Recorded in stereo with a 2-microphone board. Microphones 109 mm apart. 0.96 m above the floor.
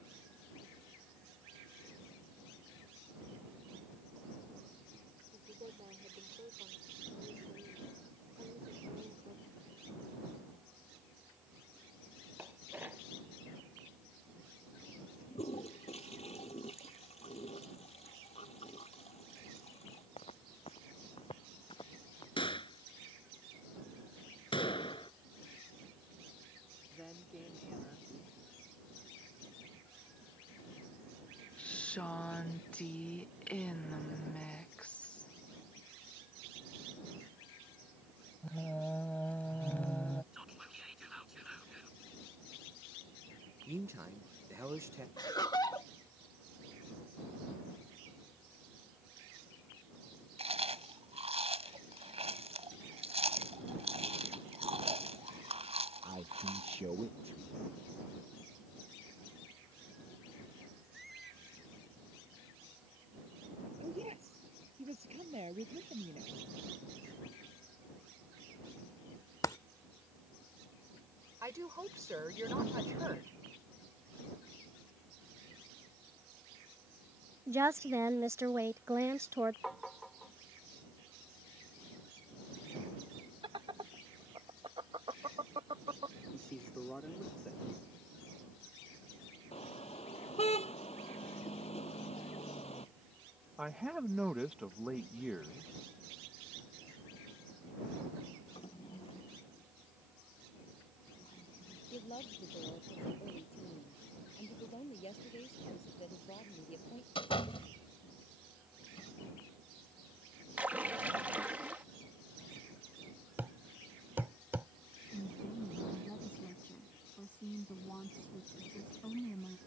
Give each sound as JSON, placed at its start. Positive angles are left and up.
{"t": 5.3, "sound": "a woman speaking", "side_deg": -80}
{"t": 12.4, "sound": "dishes clattering", "side_deg": -20}
{"t": 15.3, "sound": "a toilet flushing", "side_deg": 85}
{"t": 20.2, "sound": "footsteps", "side_deg": 75}
{"t": 22.4, "sound": "a gunshot", "side_deg": 55}
{"t": 26.9, "sound": "a woman speaking", "side_deg": -5}
{"t": 31.6, "sound": "a woman speaking", "side_deg": 10}
{"t": 38.4, "sound": "singing", "side_deg": 15}
{"t": 40.3, "sound": "whispering", "side_deg": -5}
{"t": 43.7, "sound": "a man speaking", "side_deg": -25}
{"t": 45.2, "sound": "laughter", "side_deg": 40}
{"t": 50.4, "sound": "chewing", "side_deg": -75}
{"t": 56.0, "sound": "a man speaking", "side_deg": -75}
{"t": 60.9, "sound": "a squeak", "side_deg": 0}
{"t": 63.8, "sound": "a woman speaking", "side_deg": -90}
{"t": 69.4, "sound": "a dropped coin", "side_deg": 35}
{"t": 71.4, "sound": "a woman speaking", "side_deg": -30}
{"t": 77.5, "sound": "a woman speaking", "side_deg": -25}
{"t": 79.6, "sound": "tapping", "side_deg": 0}
{"t": 83.4, "sound": "laughter", "side_deg": -55}
{"t": 86.3, "sound": "a man speaking", "side_deg": 10}
{"t": 89.5, "sound": "a car horn", "side_deg": 90}
{"t": 93.6, "sound": "a man speaking", "side_deg": -5}
{"t": 98.4, "sound": "a drawer", "side_deg": 65}
{"t": 101.9, "sound": "a woman speaking", "side_deg": 70}
{"t": 107.2, "sound": "a door slam", "side_deg": 60}
{"t": 110.6, "sound": "a splash", "side_deg": -15}
{"t": 113.4, "sound": "a thud", "side_deg": -20}
{"t": 115.1, "sound": "a woman speaking", "side_deg": 15}